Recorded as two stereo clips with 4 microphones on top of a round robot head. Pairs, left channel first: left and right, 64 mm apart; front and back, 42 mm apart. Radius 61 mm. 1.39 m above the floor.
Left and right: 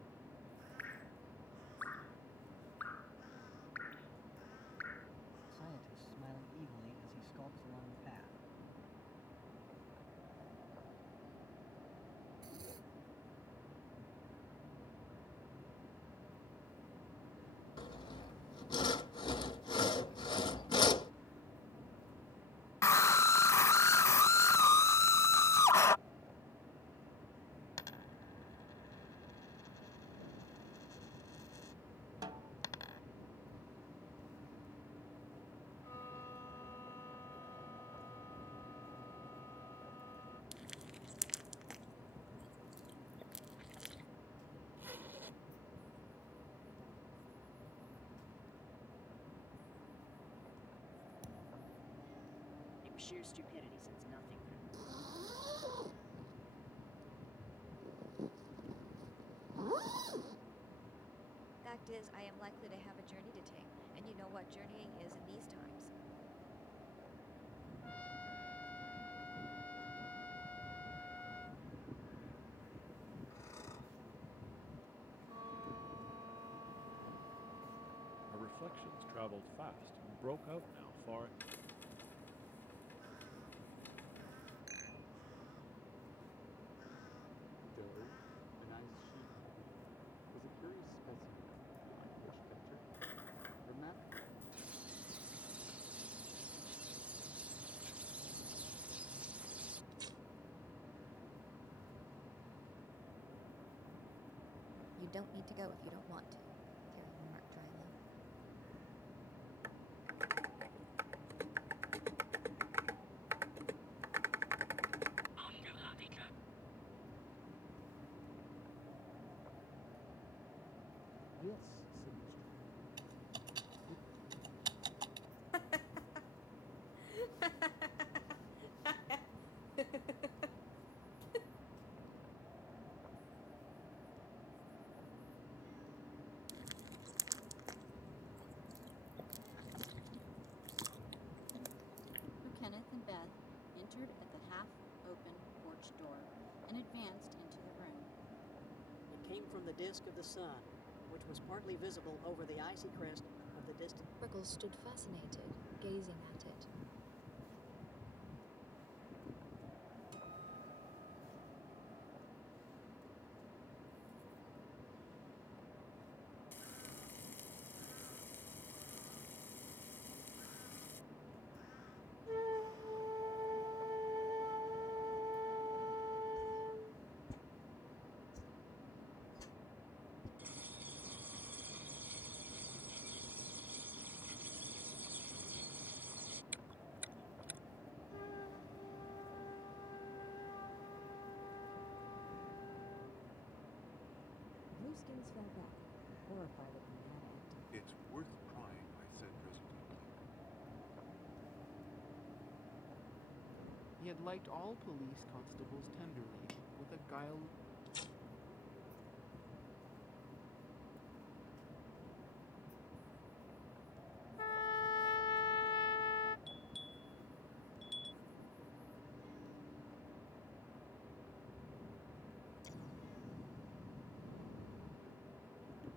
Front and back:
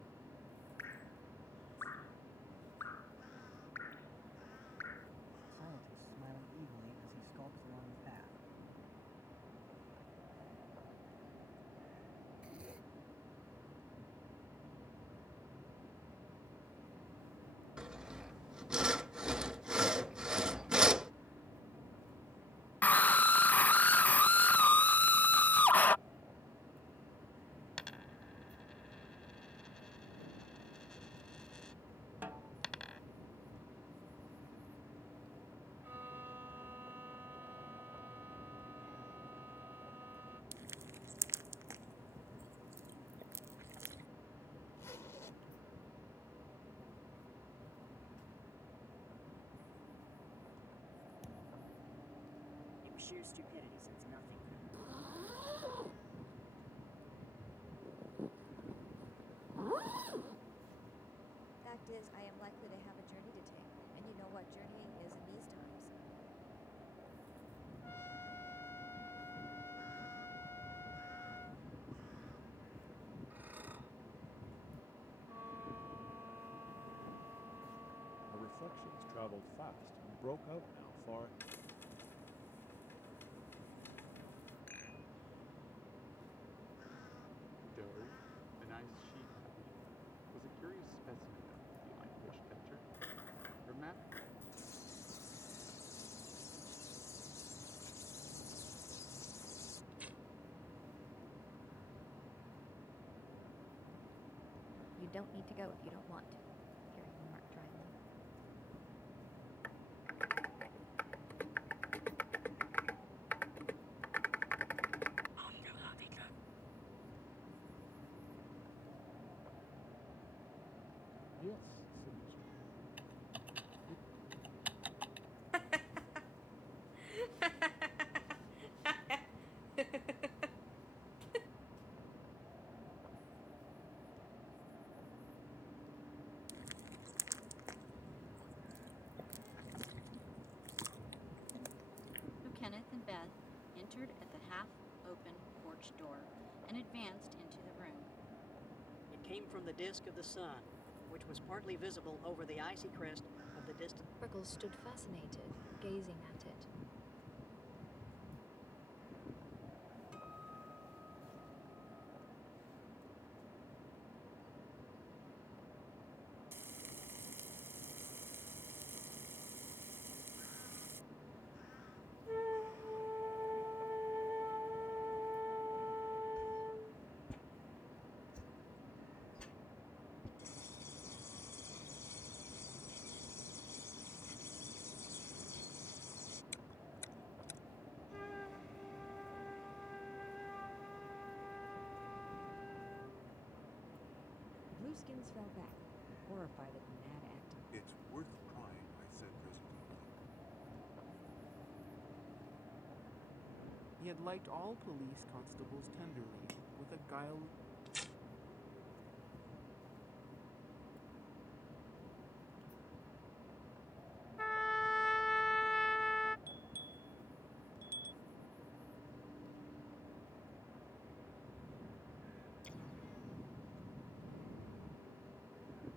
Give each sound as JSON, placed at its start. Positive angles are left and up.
{"t": 0.8, "sound": "dripping", "azimuth_deg": 25}
{"t": 5.5, "sound": "a man speaking", "azimuth_deg": 175}
{"t": 12.3, "sound": "a zipper", "azimuth_deg": -110}
{"t": 17.8, "sound": "sawing", "azimuth_deg": 115}
{"t": 22.8, "sound": "a scream", "azimuth_deg": 45}
{"t": 27.8, "sound": "a dropped coin", "azimuth_deg": 65}
{"t": 32.2, "sound": "a snare drum", "azimuth_deg": -120}
{"t": 35.8, "sound": "a violin", "azimuth_deg": 150}
{"t": 40.5, "sound": "crushing", "azimuth_deg": -175}
{"t": 44.8, "sound": "a zipper", "azimuth_deg": -30}
{"t": 51.2, "sound": "a thud", "azimuth_deg": -95}
{"t": 52.8, "sound": "a man speaking", "azimuth_deg": 175}
{"t": 54.7, "sound": "a zipper", "azimuth_deg": -125}
{"t": 61.6, "sound": "a woman speaking", "azimuth_deg": -10}
{"t": 67.8, "sound": "a trumpet", "azimuth_deg": 20}
{"t": 73.3, "sound": "breathing", "azimuth_deg": 140}
{"t": 75.3, "sound": "a violin", "azimuth_deg": -130}
{"t": 78.3, "sound": "a man speaking", "azimuth_deg": -25}
{"t": 81.4, "sound": "a crack", "azimuth_deg": 30}
{"t": 84.7, "sound": "a rattle", "azimuth_deg": -55}
{"t": 87.8, "sound": "a man speaking", "azimuth_deg": 115}
{"t": 92.9, "sound": "a rattle", "azimuth_deg": 30}
{"t": 94.5, "sound": "a bird", "azimuth_deg": -20}
{"t": 99.9, "sound": "tearing paper", "azimuth_deg": -115}
{"t": 105.0, "sound": "a woman speaking", "azimuth_deg": -65}
{"t": 109.6, "sound": "typing on a keyboard", "azimuth_deg": -60}
{"t": 115.4, "sound": "whispering", "azimuth_deg": -165}
{"t": 121.4, "sound": "a man speaking", "azimuth_deg": 45}
{"t": 123.0, "sound": "typing on a keyboard", "azimuth_deg": -115}
{"t": 125.5, "sound": "laughter", "azimuth_deg": 110}
{"t": 136.5, "sound": "crushing", "azimuth_deg": -140}
{"t": 142.4, "sound": "a woman speaking", "azimuth_deg": 70}
{"t": 149.1, "sound": "a man speaking", "azimuth_deg": 70}
{"t": 154.2, "sound": "a woman speaking", "azimuth_deg": -85}
{"t": 160.1, "sound": "a guitar", "azimuth_deg": -105}
{"t": 166.5, "sound": "frying", "azimuth_deg": 155}
{"t": 172.3, "sound": "a flute", "azimuth_deg": -130}
{"t": 176.4, "sound": "a whoosh", "azimuth_deg": 65}
{"t": 180.4, "sound": "a bird", "azimuth_deg": -30}
{"t": 186.5, "sound": "chewing", "azimuth_deg": -30}
{"t": 188.1, "sound": "a flute", "azimuth_deg": 80}
{"t": 194.7, "sound": "a woman speaking", "azimuth_deg": 110}
{"t": 197.7, "sound": "a man speaking", "azimuth_deg": 25}
{"t": 204.0, "sound": "a man speaking", "azimuth_deg": 160}
{"t": 206.5, "sound": "chopping", "azimuth_deg": 165}
{"t": 207.8, "sound": "tearing paper", "azimuth_deg": 95}
{"t": 214.4, "sound": "a trumpet", "azimuth_deg": 85}
{"t": 216.5, "sound": "a bell", "azimuth_deg": 175}
{"t": 222.6, "sound": "an explosion", "azimuth_deg": 60}